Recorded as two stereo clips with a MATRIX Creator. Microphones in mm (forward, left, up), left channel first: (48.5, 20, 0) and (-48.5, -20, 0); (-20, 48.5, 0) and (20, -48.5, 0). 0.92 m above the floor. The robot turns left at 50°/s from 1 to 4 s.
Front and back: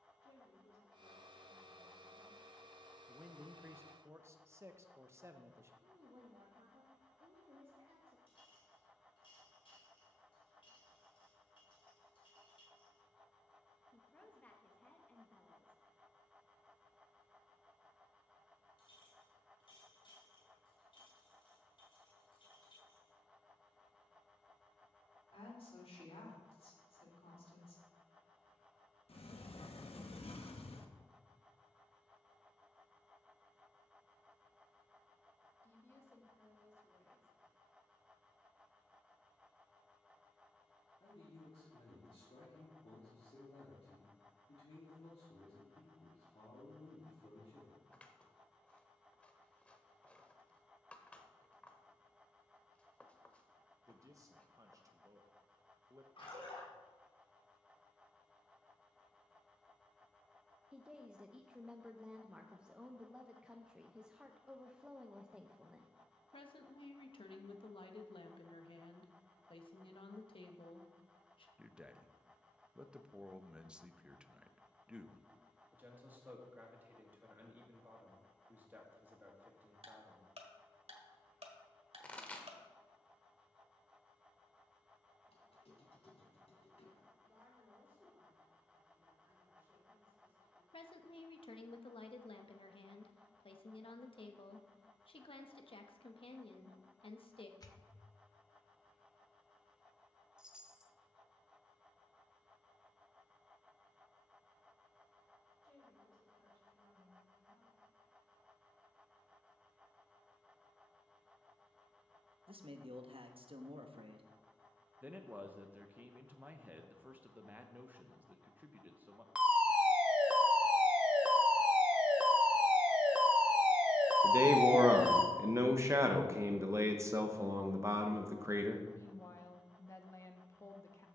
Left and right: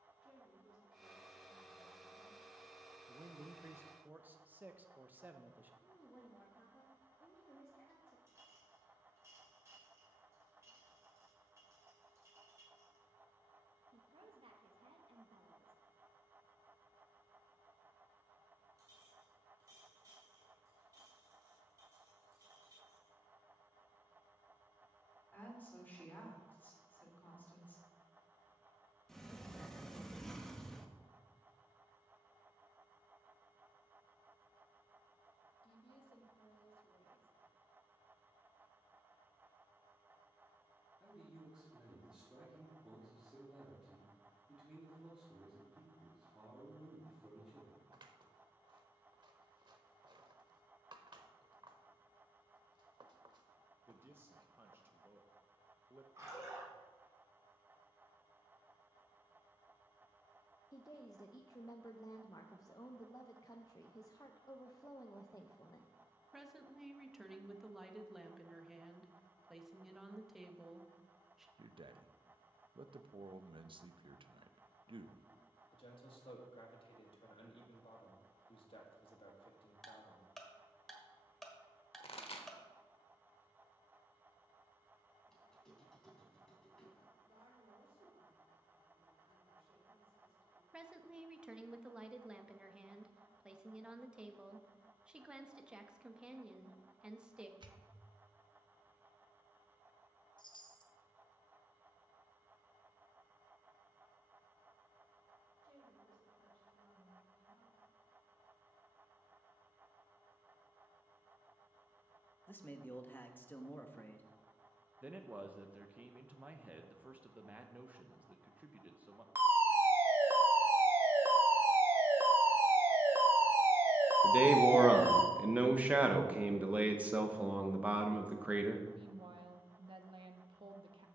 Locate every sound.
0.2 s a woman speaking: 20° left, 1.9 m; by 2.4 s 50° right, 1.9 m
3.1 s a man speaking: 75° right, 0.7 m; by 5.7 s 120° right, 0.7 m
5.8 s a woman speaking: straight behind, 1.3 m
8.3 s a clink: 5° right, 3 m
13.9 s a woman speaking: 50° right, 0.9 m
18.8 s a clink: 15° right, 5 m
25.3 s a woman speaking: 40° left, 2.5 m
29.1 s a sliding door: 25° left, 0.9 m
35.6 s a woman speaking: 85° left, 1.5 m
41.0 s a man speaking: 15° left, 2.5 m
47.9 s scissors: 50° right, 0.8 m
53.9 s a man speaking: 125° right, 0.7 m
56.2 s a splash: 5° right, 4.5 m
60.7 s a woman speaking: 125° left, 0.6 m
66.3 s a woman speaking: 20° left, 1.1 m
71.6 s a man speaking: 80° right, 0.6 m
75.7 s a man speaking: 130° left, 1.8 m
79.8 s ticking: 160° right, 1.5 m
82.0 s a pop: 100° left, 1.2 m
85.3 s a squeak: 30° left, 3 m
87.2 s a woman speaking: 90° right, 3 m
90.7 s a woman speaking: 10° left, 1.0 m
97.6 s a pop: 30° right, 0.8 m
100.4 s a chime: 125° left, 0.7 m
105.6 s a woman speaking: 25° right, 3.5 m
112.5 s a man speaking: 175° right, 0.9 m
115.0 s a man speaking: 115° right, 0.8 m
119.3 s a fire alarm: 90° right, 1.2 m
124.2 s a man speaking: 130° right, 0.9 m
128.9 s a woman speaking: 35° right, 0.9 m